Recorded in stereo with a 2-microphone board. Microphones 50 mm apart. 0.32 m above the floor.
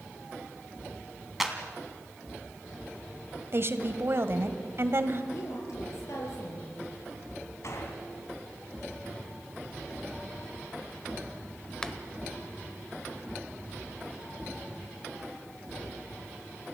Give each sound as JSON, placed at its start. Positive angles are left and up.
{"t": 1.4, "sound": "a clap", "side_deg": -5, "distance_m": 2.5}
{"t": 3.5, "sound": "a woman speaking", "side_deg": -50, "distance_m": 1.5}
{"t": 5.3, "sound": "a woman speaking", "side_deg": 75, "distance_m": 5.5}
{"t": 7.6, "sound": "a gunshot", "side_deg": 65, "distance_m": 3.0}
{"t": 11.8, "sound": "a finger snap", "side_deg": 10, "distance_m": 1.0}